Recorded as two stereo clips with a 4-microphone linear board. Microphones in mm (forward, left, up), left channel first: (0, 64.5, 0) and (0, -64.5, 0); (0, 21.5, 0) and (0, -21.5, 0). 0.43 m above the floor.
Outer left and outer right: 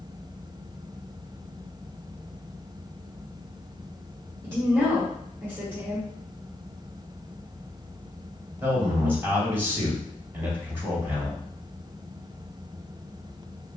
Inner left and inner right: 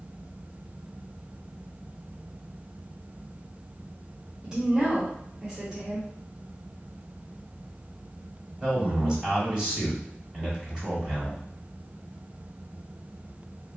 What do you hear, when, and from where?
4.4 s a woman speaking: 15° right (ahead or behind), 1.0 m
8.6 s a man speaking: 15° right (ahead or behind), 1.6 m